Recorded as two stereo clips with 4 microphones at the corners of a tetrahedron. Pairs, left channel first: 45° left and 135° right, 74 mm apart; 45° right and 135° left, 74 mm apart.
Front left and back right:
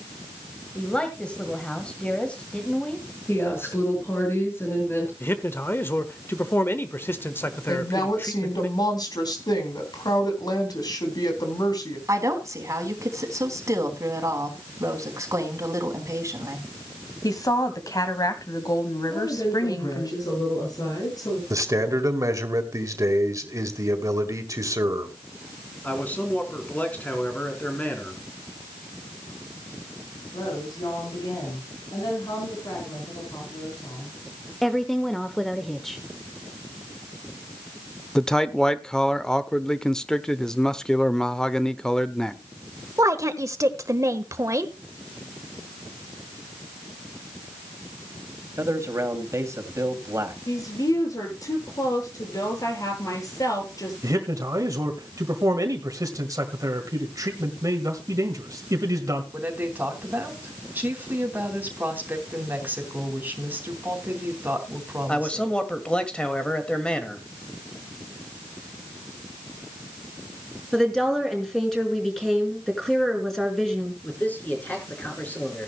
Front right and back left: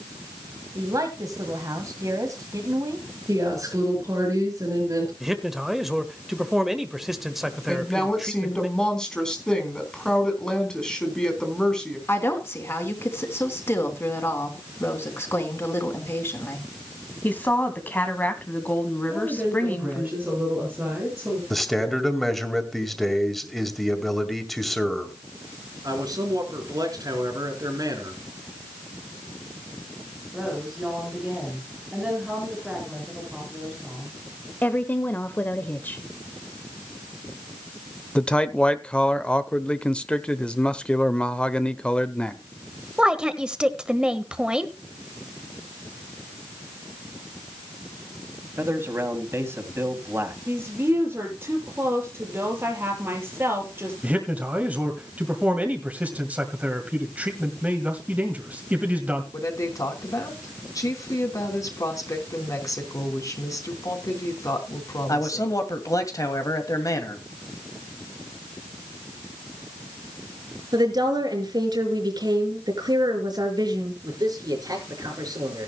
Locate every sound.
0.8 s a woman speaking: 115° left, 1.6 m
3.3 s a woman speaking: 95° left, 5 m
5.2 s a man speaking: 50° left, 1.2 m
7.7 s a woman speaking: 35° left, 3.5 m
12.1 s a woman speaking: 95° right, 3.5 m
17.2 s a woman speaking: 20° left, 2 m
19.1 s a woman speaking: 60° left, 7.5 m
21.5 s a man speaking: 130° right, 2 m
25.8 s a man speaking: 110° left, 4 m
30.3 s a woman speaking: 55° left, 5 m
34.6 s a woman speaking: 40° right, 0.9 m
38.1 s a man speaking: 15° right, 0.8 m
43.0 s a woman speaking: 150° right, 1.3 m
48.6 s a man speaking: 175° right, 2.5 m
50.5 s a woman speaking: 80° left, 6.5 m
54.0 s a man speaking: 160° right, 1.6 m
59.3 s a woman speaking: 75° right, 3.5 m
65.1 s a man speaking: 30° right, 2.0 m
70.7 s a woman speaking: 130° left, 4.5 m
74.0 s a man speaking: 110° left, 5 m